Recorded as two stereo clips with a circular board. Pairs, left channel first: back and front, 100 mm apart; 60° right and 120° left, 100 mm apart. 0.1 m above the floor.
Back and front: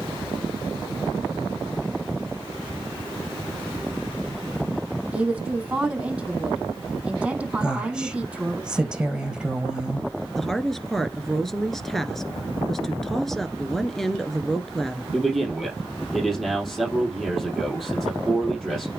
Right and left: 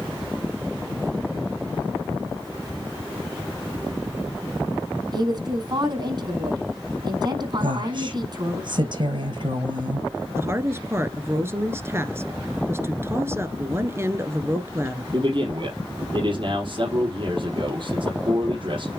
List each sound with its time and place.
5.1 s a woman speaking: 80° left, 4.5 m
7.6 s a woman speaking: 85° left, 6.5 m
10.3 s a woman speaking: 100° left, 1.1 m
15.1 s a man speaking: 90° left, 3.5 m